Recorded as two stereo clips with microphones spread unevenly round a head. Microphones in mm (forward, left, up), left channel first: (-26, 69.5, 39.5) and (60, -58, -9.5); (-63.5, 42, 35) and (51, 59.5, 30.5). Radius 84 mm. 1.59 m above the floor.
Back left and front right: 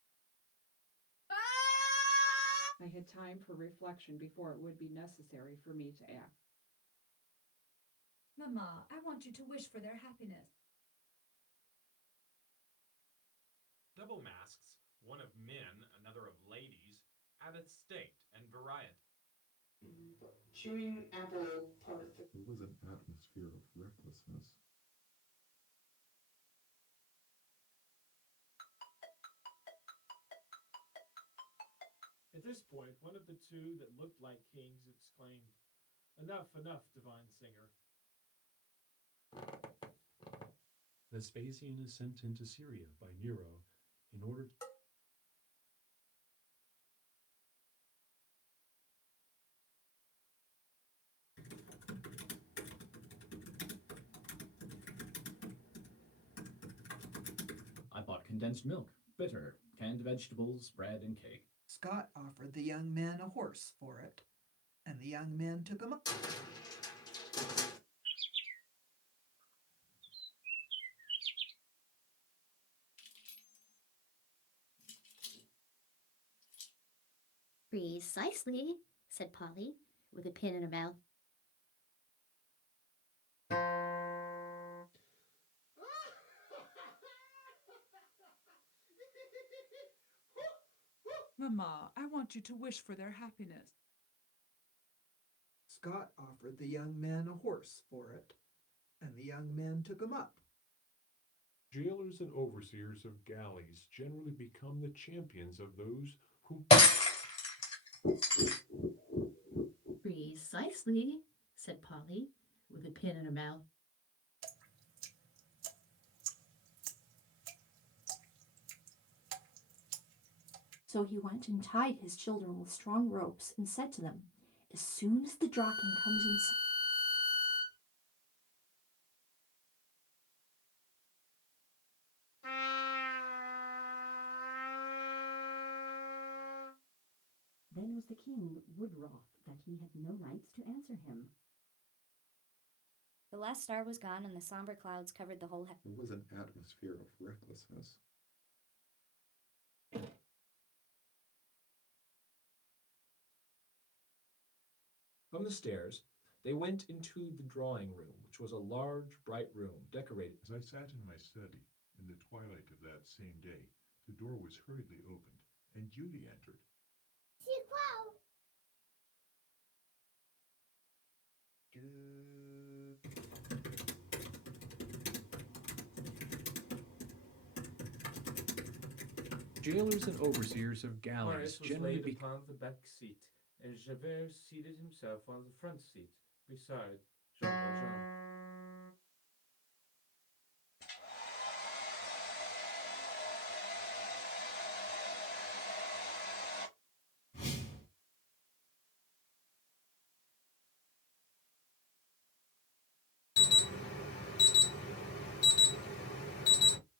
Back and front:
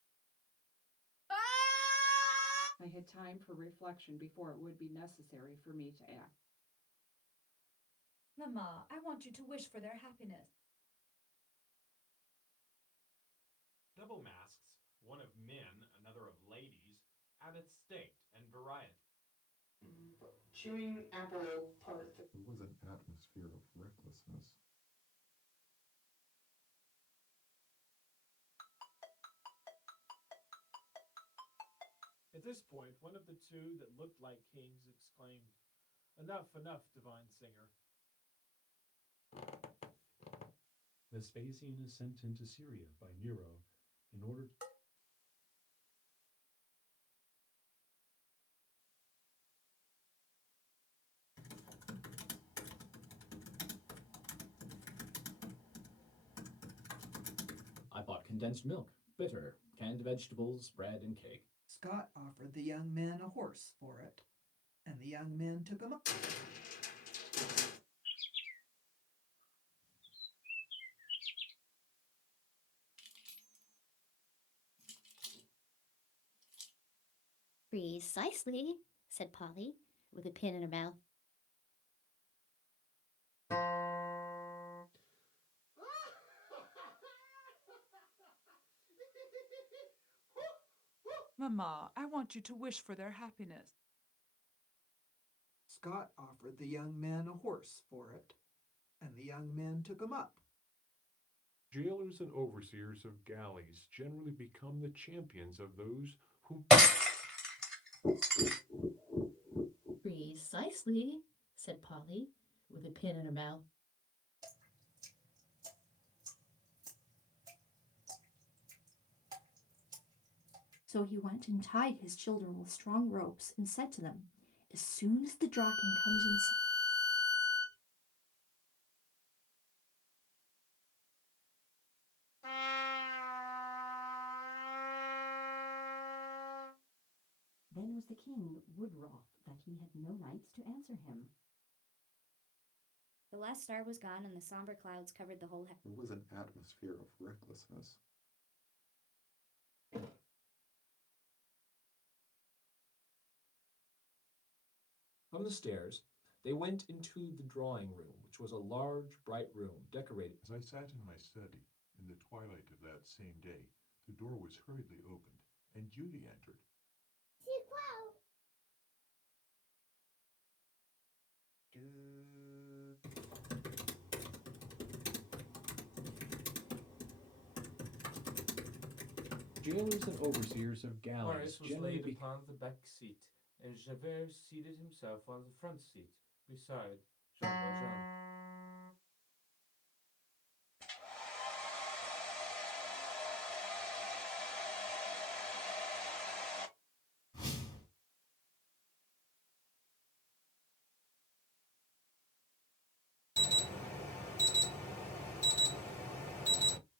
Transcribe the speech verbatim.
I had time for reflection before it would be necessary for me to act. Mama, I want you to wish for their happiness. Double masks, one of men, another of ladies, added state and variety. Chewing apple part. It was an atmosphere of recklessness. At this point, one of the two that looked like kings exclaimed, "Enough, enough, divine singer." Vespasian is sent into Syria by Nero in order to... I bought condensed milk, bitter, canned vegetables, bread, and cake. Scott offered the young man a horse for it, and the young man took him up. Precisely, said Polly, with a pin in her mouth. Mama, I want you to wish for their happiness. Scott offered the young man a horse for it, and the young man took him up. Jailers and overseers of galleys generally become the champions of those who... Precisely, said Polly, with a pin in her mouth. So he went and tied his children with strong ropes and said to them, "As soon as the draken comes inside..." Then was the king wood-wroth that he had no knights to answer him. The last star was gone, and the somber clouds covered the whole heaven. It was an atmosphere of recklessness. From the stairs, they went into the drawing room, which was a large, bright room, decorated. As I sat in my study, in the twilight of that same day, the door was hurriedly opened, and Judy entered. See a cloud. Jailers and overseers of galleys Horace was generally laid be- upon the back seat, and Javert seated himself on the front seat, beside Jean Valjean.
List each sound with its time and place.
1.3 s a shout: 100° left, 1.6 m; by 2.7 s 115° left, 3.5 m
2.8 s a woman speaking: 135° left, 3.5 m
8.4 s a woman speaking: 110° left, 4 m
14.0 s a man speaking: 85° right, 1.5 m
19.8 s chewing: 110° left, 3 m
22.3 s a man speaking: 125° left, 3 m
28.6 s a ringtone: 125° left, 3 m
32.3 s a man speaking: 130° left, 3 m
39.3 s a squeak: 170° left, 0.8 m
41.1 s a man speaking: 85° right, 1.2 m
44.6 s a bell: 85° left, 1.5 m
51.4 s typing on a keyboard: 130° left, 3.5 m
57.9 s a man speaking: 135° left, 2.5 m
61.7 s a woman speaking: 25° right, 1.4 m
66.0 s a cupboard door: 170° right, 0.6 m
68.0 s a bird: 120° right, 0.8 m
73.0 s keys jangling: 95° left, 1.7 m
77.7 s a woman speaking: 160° left, 0.6 m
83.5 s a guitar: 120° left, 3 m
84.9 s laughter: 130° left, 3 m
91.4 s a woman speaking: 90° left, 0.5 m
95.7 s a woman speaking: 110° left, 3.5 m
101.7 s a man speaking: 90° left, 1.0 m
106.7 s breaking glass: 105° left, 2 m
108.0 s tapping: 120° left, 2.5 m
110.0 s a woman speaking: 140° left, 2.5 m
114.4 s dripping: 60° right, 1.1 m
120.9 s a woman speaking: 175° right, 0.6 m
125.5 s a violin: 130° left, 1.9 m
132.4 s a trumpet: 125° left, 3 m
137.7 s a woman speaking: 140° left, 2 m
143.3 s a woman speaking: 5° left, 0.7 m
145.8 s a man speaking: 125° left, 1.5 m
149.9 s a thud: 10° right, 0.9 m
155.3 s a man speaking: 135° left, 3 m
160.4 s a man speaking: 120° left, 4 m
167.4 s a child speaking: 80° right, 0.7 m
171.7 s singing: 125° left, 3 m
173.0 s typing on a keyboard: 135° left, 3.5 m
179.6 s a man speaking: 50° right, 0.8 m
181.2 s a man speaking: 140° left, 2 m
187.4 s a guitar: 125° left, 3 m
190.8 s a hair dryer: 110° left, 4 m
197.3 s a whoosh: 140° left, 2.5 m
203.4 s an alarm: 120° left, 4 m